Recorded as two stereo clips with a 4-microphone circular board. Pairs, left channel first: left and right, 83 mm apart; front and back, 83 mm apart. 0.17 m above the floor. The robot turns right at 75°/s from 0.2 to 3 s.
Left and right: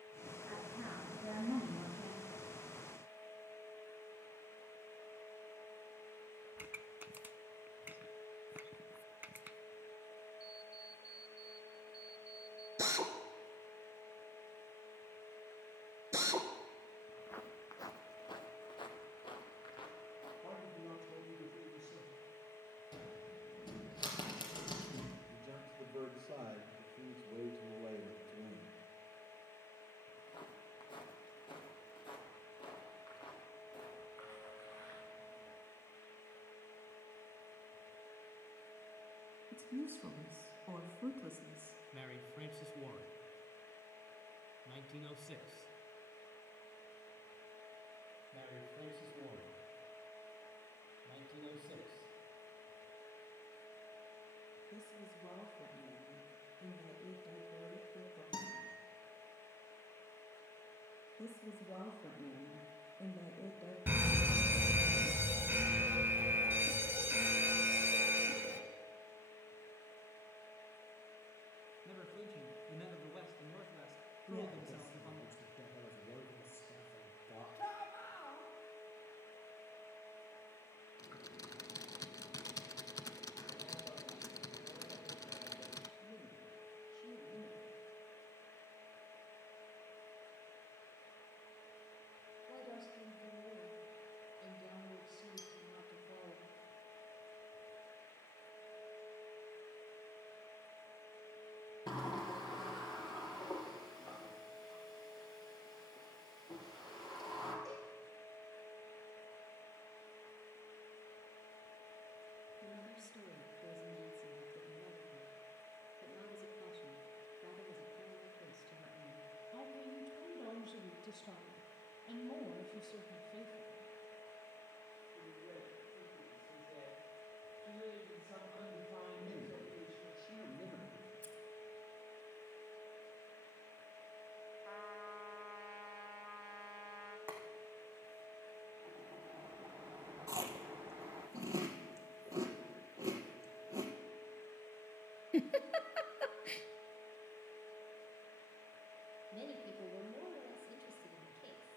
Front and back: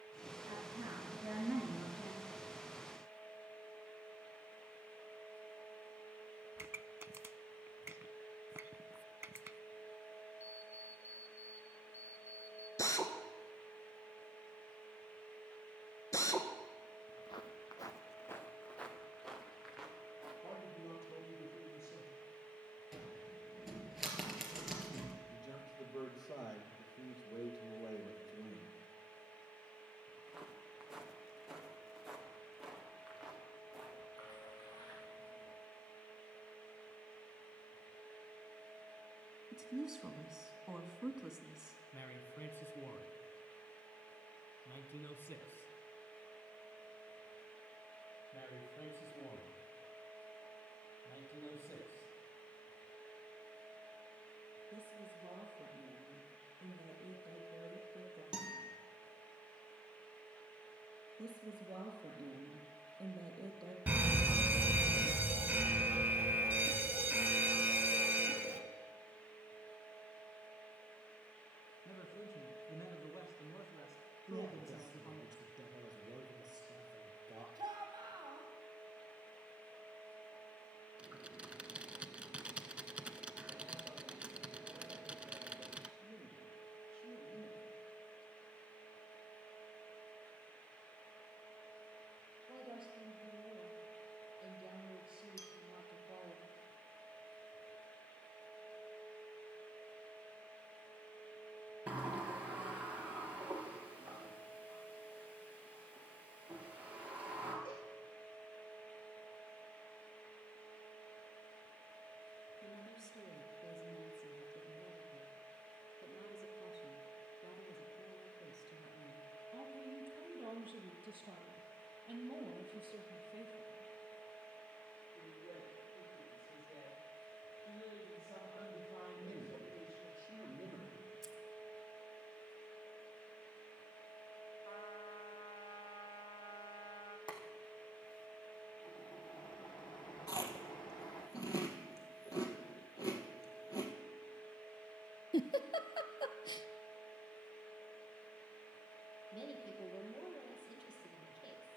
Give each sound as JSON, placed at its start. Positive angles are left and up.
{"t": 0.5, "sound": "a woman speaking", "azimuth_deg": -175, "distance_m": 3.0}
{"t": 6.6, "sound": "a pop", "azimuth_deg": -135, "distance_m": 0.5}
{"t": 10.4, "sound": "an alarm clock", "azimuth_deg": 115, "distance_m": 1.8}
{"t": 12.8, "sound": "a drill", "azimuth_deg": -45, "distance_m": 1.7}
{"t": 17.1, "sound": "footsteps", "azimuth_deg": 15, "distance_m": 1.8}
{"t": 20.4, "sound": "a man speaking", "azimuth_deg": 60, "distance_m": 4.5}
{"t": 22.9, "sound": "a cupboard door", "azimuth_deg": 95, "distance_m": 4.0}
{"t": 25.3, "sound": "a man speaking", "azimuth_deg": -35, "distance_m": 3.5}
{"t": 30.1, "sound": "footsteps", "azimuth_deg": 100, "distance_m": 3.0}
{"t": 34.2, "sound": "a splash", "azimuth_deg": 35, "distance_m": 5.0}
{"t": 39.5, "sound": "a woman speaking", "azimuth_deg": -105, "distance_m": 1.4}
{"t": 41.9, "sound": "a man speaking", "azimuth_deg": 10, "distance_m": 1.6}
{"t": 48.3, "sound": "a man speaking", "azimuth_deg": -60, "distance_m": 4.5}
{"t": 54.7, "sound": "a woman speaking", "azimuth_deg": 115, "distance_m": 4.0}
{"t": 58.3, "sound": "a guitar", "azimuth_deg": 100, "distance_m": 4.5}
{"t": 61.2, "sound": "a woman speaking", "azimuth_deg": 145, "distance_m": 5.5}
{"t": 63.9, "sound": "a fire alarm", "azimuth_deg": -130, "distance_m": 2.5}
{"t": 71.8, "sound": "a man speaking", "azimuth_deg": -5, "distance_m": 1.7}
{"t": 74.3, "sound": "a man speaking", "azimuth_deg": 145, "distance_m": 5.0}
{"t": 77.5, "sound": "a shout", "azimuth_deg": 140, "distance_m": 5.5}
{"t": 81.0, "sound": "typing on a keyboard", "azimuth_deg": 110, "distance_m": 0.7}
{"t": 86.0, "sound": "a man speaking", "azimuth_deg": 120, "distance_m": 4.5}
{"t": 92.5, "sound": "a woman speaking", "azimuth_deg": 100, "distance_m": 6.0}
{"t": 95.4, "sound": "a bell", "azimuth_deg": 50, "distance_m": 1.5}
{"t": 101.9, "sound": "a sliding door", "azimuth_deg": 110, "distance_m": 4.0}
{"t": 107.7, "sound": "a cowbell", "azimuth_deg": 5, "distance_m": 8.5}
{"t": 112.6, "sound": "a woman speaking", "azimuth_deg": 5, "distance_m": 3.0}
{"t": 119.5, "sound": "a woman speaking", "azimuth_deg": 115, "distance_m": 4.0}
{"t": 125.2, "sound": "a woman speaking", "azimuth_deg": 20, "distance_m": 7.5}
{"t": 129.2, "sound": "a man speaking", "azimuth_deg": 125, "distance_m": 4.5}
{"t": 131.2, "sound": "scissors", "azimuth_deg": 75, "distance_m": 1.7}
{"t": 134.7, "sound": "a trumpet", "azimuth_deg": 5, "distance_m": 2.0}
{"t": 137.3, "sound": "boiling", "azimuth_deg": -25, "distance_m": 3.0}
{"t": 140.3, "sound": "chewing", "azimuth_deg": -40, "distance_m": 2.0}
{"t": 145.3, "sound": "a giggle", "azimuth_deg": 15, "distance_m": 0.7}
{"t": 149.3, "sound": "a woman speaking", "azimuth_deg": -25, "distance_m": 5.0}